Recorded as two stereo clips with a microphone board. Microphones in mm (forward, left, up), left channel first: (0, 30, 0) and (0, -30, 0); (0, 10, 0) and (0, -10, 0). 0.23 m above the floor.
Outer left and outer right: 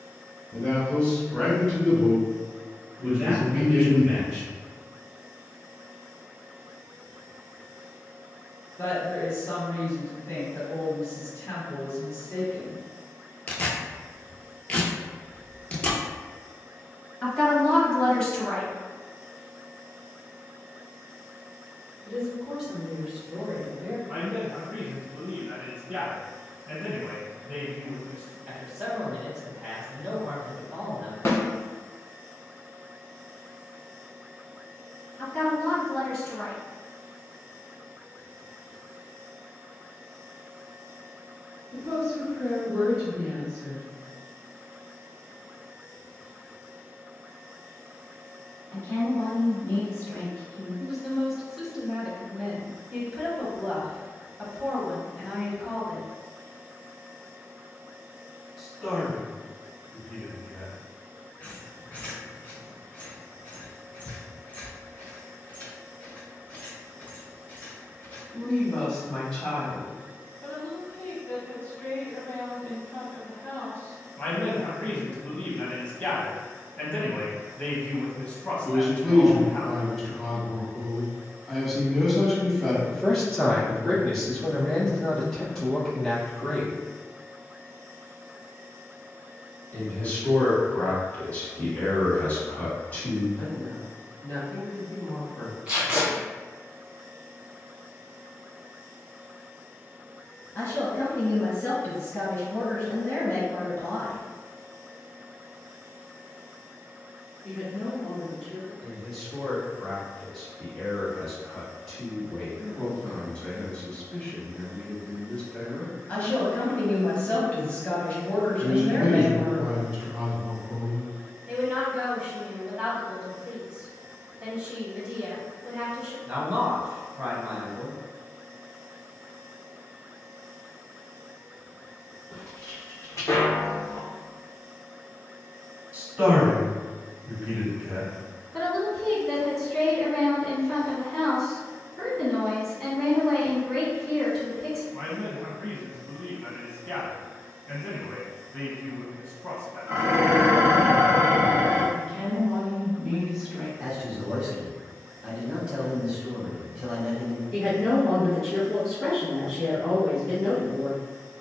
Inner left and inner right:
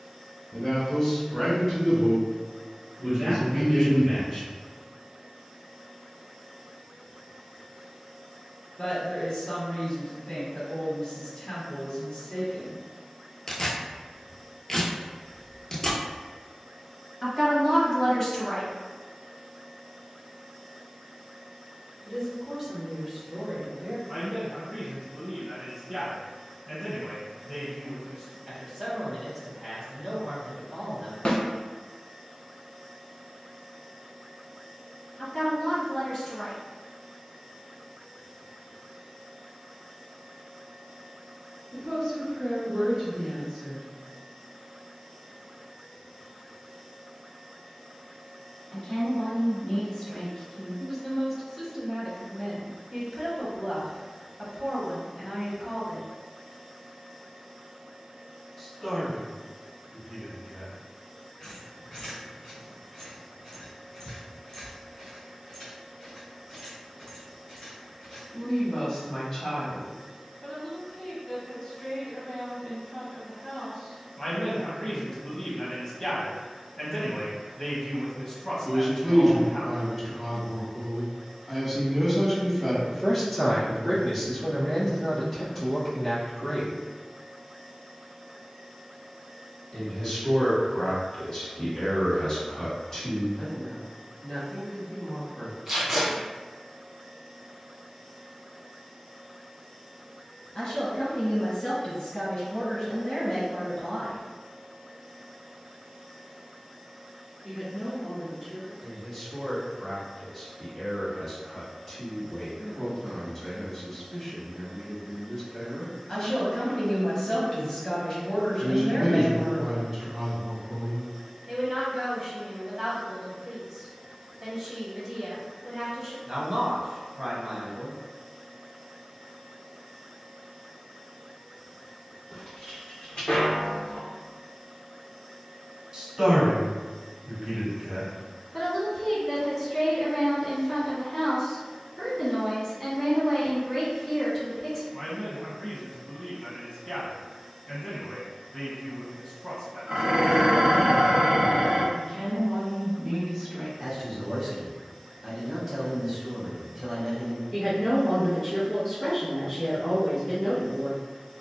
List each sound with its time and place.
0.5 s a man speaking: 25° left (ahead or behind), 1.7 m; by 4.0 s 20° right (ahead or behind), 2 m
3.0 s a man speaking: 15° right (ahead or behind), 1.7 m
8.8 s a woman speaking: 35° left (ahead or behind), 1.2 m
13.5 s tearing paper: 30° left (ahead or behind), 0.8 m
17.2 s a woman speaking: 15° left (ahead or behind), 1.0 m
22.1 s a woman speaking: 15° right (ahead or behind), 1.3 m
24.1 s a man speaking: 30° right (ahead or behind), 1.8 m
28.5 s a man speaking: 20° right (ahead or behind), 1.4 m
31.2 s a snare drum: 50° left (ahead or behind), 0.9 m
35.2 s a woman speaking: 15° left (ahead or behind), 1.1 m
41.7 s a woman speaking: 10° right (ahead or behind), 1.7 m
48.7 s a woman speaking: 45° left (ahead or behind), 1.3 m
50.8 s a woman speaking: 5° right (ahead or behind), 1.0 m
52.9 s a woman speaking: 10° right (ahead or behind), 1.0 m
58.6 s a man speaking: centre (ahead or behind), 1.4 m
61.4 s a squeak: 25° left (ahead or behind), 1.6 m
68.3 s a woman speaking: 10° left (ahead or behind), 1.2 m
70.4 s a woman speaking: 30° left (ahead or behind), 1.1 m
74.2 s a man speaking: 25° left (ahead or behind), 1.0 m
78.7 s a man speaking: centre (ahead or behind), 1.1 m
82.8 s a man speaking: 5° left (ahead or behind), 1.9 m
89.7 s a man speaking: 25° left (ahead or behind), 1.5 m
93.4 s a woman speaking: 30° left (ahead or behind), 1.0 m
95.7 s tape being pulled: 15° right (ahead or behind), 1.8 m
100.5 s a woman speaking: 35° left (ahead or behind), 1.6 m
107.4 s a woman speaking: centre (ahead or behind), 1.5 m
108.8 s a man speaking: centre (ahead or behind), 1.9 m
112.6 s a man speaking: 20° left (ahead or behind), 1.0 m
116.1 s a woman speaking: 25° left (ahead or behind), 1.2 m
118.6 s a man speaking: 20° right (ahead or behind), 1.6 m
121.5 s a woman speaking: 20° right (ahead or behind), 1.0 m
126.3 s a man speaking: 35° right (ahead or behind), 1.1 m
132.3 s footsteps: 30° left (ahead or behind), 1.3 m; by 134.1 s 80° left, 0.8 m
135.9 s a man speaking: 35° right (ahead or behind), 1.3 m
138.5 s a woman speaking: 5° left (ahead or behind), 1.8 m
144.9 s a man speaking: 35° left (ahead or behind), 1.6 m
149.9 s dishes clattering: 40° right (ahead or behind), 1.1 m
151.9 s a woman speaking: 5° right (ahead or behind), 1.5 m
153.8 s a man speaking: 20° right (ahead or behind), 1.0 m
157.5 s a woman speaking: centre (ahead or behind), 1.4 m